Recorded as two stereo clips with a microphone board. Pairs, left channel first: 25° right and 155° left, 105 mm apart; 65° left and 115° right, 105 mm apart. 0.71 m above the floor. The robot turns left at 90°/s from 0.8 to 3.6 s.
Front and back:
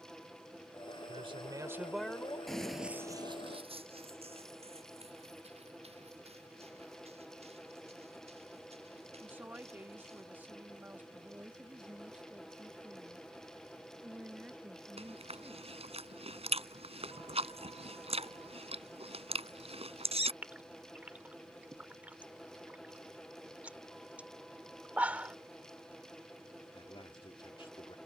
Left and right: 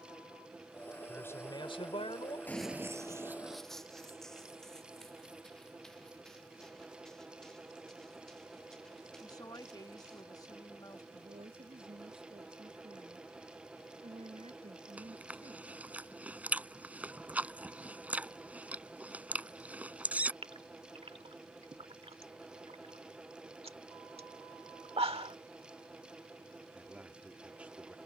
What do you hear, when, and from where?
1.1 s a man speaking: 150° left; by 2.4 s 35° left
2.5 s running footsteps: 60° left; by 10.2 s 150° left
9.2 s a woman speaking: 95° left
11.1 s a woman speaking: 120° right
15.0 s chewing: 170° left
20.4 s a gasp: 125° right
26.7 s a man speaking: 40° right